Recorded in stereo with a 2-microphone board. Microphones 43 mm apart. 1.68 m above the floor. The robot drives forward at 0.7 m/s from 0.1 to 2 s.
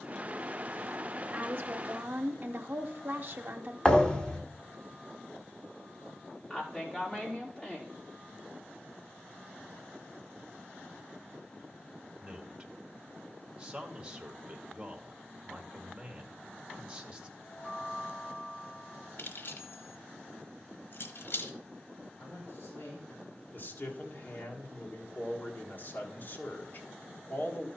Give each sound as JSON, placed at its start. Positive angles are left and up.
{"t": 1.2, "sound": "a woman speaking", "side_deg": -40, "distance_m": 0.9}
{"t": 3.9, "sound": "a thud", "side_deg": 20, "distance_m": 1.3}
{"t": 6.5, "sound": "a woman speaking", "side_deg": 20, "distance_m": 4.0}
{"t": 12.2, "sound": "a man speaking", "side_deg": -20, "distance_m": 1.3}
{"t": 17.4, "sound": "a chime", "side_deg": 10, "distance_m": 5.5}
{"t": 19.2, "sound": "keys jangling", "side_deg": 60, "distance_m": 1.0}
{"t": 22.2, "sound": "a man speaking", "side_deg": 35, "distance_m": 3.0}
{"t": 23.5, "sound": "a man speaking", "side_deg": 45, "distance_m": 1.8}